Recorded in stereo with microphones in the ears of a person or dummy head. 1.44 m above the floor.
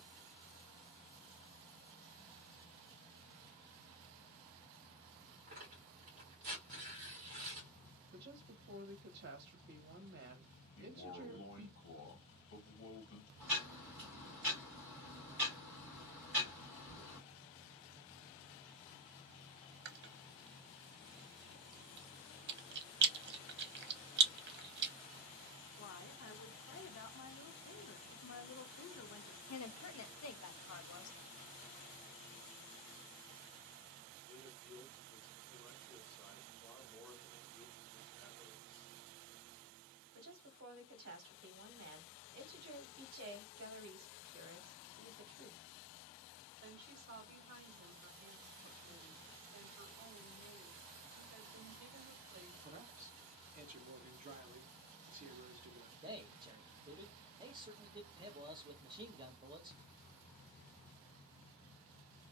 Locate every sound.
5.5 s tearing paper: 40° right (ahead or behind), 1.1 m
8.1 s a woman speaking: 55° right (ahead or behind), 0.8 m
10.8 s a man speaking: 80° left, 1.3 m
13.4 s ticking: 5° right (ahead or behind), 1.5 m
19.9 s chewing: 55° right (ahead or behind), 0.8 m
25.8 s a woman speaking: 55° left (ahead or behind), 0.9 m
29.5 s a woman speaking: 80° left, 0.6 m
34.3 s a man speaking: 10° left (ahead or behind), 1.4 m
40.1 s a woman speaking: 70° right (ahead or behind), 1.2 m
46.6 s a woman speaking: 60° right (ahead or behind), 1.1 m
52.6 s a man speaking: 40° right (ahead or behind), 0.8 m
56.0 s a man speaking: 20° right (ahead or behind), 0.6 m